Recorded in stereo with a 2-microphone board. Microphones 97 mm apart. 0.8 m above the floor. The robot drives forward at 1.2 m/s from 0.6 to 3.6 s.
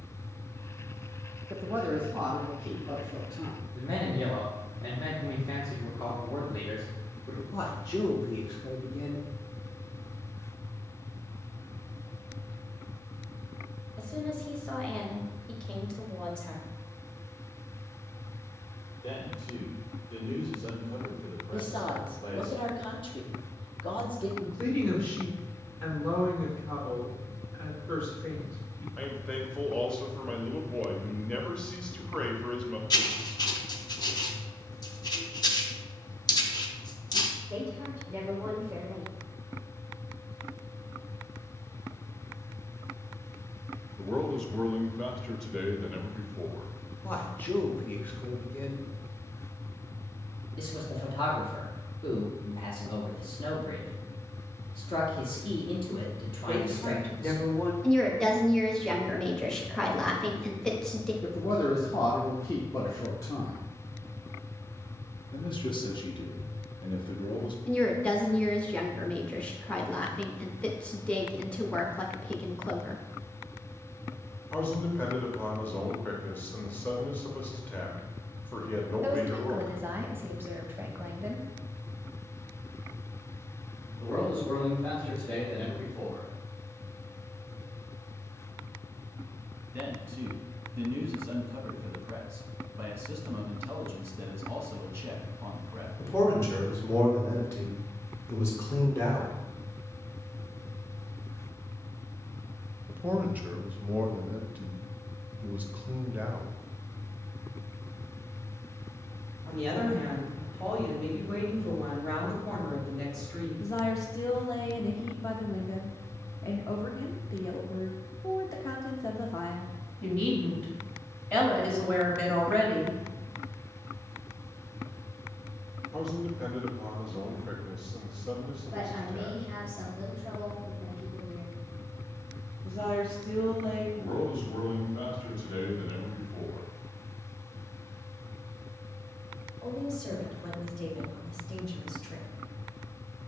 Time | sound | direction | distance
1.5 | a man speaking | 25° right (ahead or behind) | 0.5 m
3.7 | a man speaking | 35° left (ahead or behind) | 0.9 m
7.5 | a man speaking | 40° left (ahead or behind) | 0.6 m
14.0 | a woman speaking | 10° left (ahead or behind) | 0.9 m
19.0 | a man speaking | 55° left (ahead or behind) | 2.0 m
21.5 | a woman speaking | 60° left (ahead or behind) | 1.1 m
24.4 | a woman speaking | 25° left (ahead or behind) | 2 m
29.0 | a man speaking | 10° left (ahead or behind) | 0.8 m
32.9 | writing | 45° left (ahead or behind) | 0.5 m
37.5 | a woman speaking | 15° right (ahead or behind) | 2 m
44.0 | a man speaking | 5° left (ahead or behind) | 0.6 m
47.0 | a man speaking | 20° left (ahead or behind) | 0.7 m
50.6 | a man speaking | 55° left (ahead or behind) | 1.2 m
56.5 | a woman speaking | 20° left (ahead or behind) | 1.0 m
57.8 | a woman speaking | 5° left (ahead or behind) | 0.8 m
61.2 | a man speaking | 35° left (ahead or behind) | 0.7 m
65.3 | a man speaking | 55° left (ahead or behind) | 0.8 m
67.7 | a woman speaking | 10° left (ahead or behind) | 0.6 m
74.5 | a man speaking | 20° left (ahead or behind) | 1.0 m
79.0 | a woman speaking | 20° right (ahead or behind) | 0.6 m
84.0 | a man speaking | 20° left (ahead or behind) | 1.5 m
89.7 | a man speaking | 25° right (ahead or behind) | 0.9 m
96.0 | a man speaking | 30° left (ahead or behind) | 1.0 m
102.9 | a man speaking | 15° right (ahead or behind) | 0.5 m
109.5 | a woman speaking | 5° left (ahead or behind) | 2.5 m
113.6 | a woman speaking | 35° left (ahead or behind) | 0.5 m
120.0 | a woman speaking | 15° left (ahead or behind) | 1.3 m
125.9 | a man speaking | 5° right (ahead or behind) | 1.5 m
128.7 | a woman speaking | 15° right (ahead or behind) | 2 m
132.6 | a woman speaking | 60° left (ahead or behind) | 1.2 m
133.9 | a man speaking | 60° left (ahead or behind) | 2 m
139.6 | a woman speaking | 5° left (ahead or behind) | 1.9 m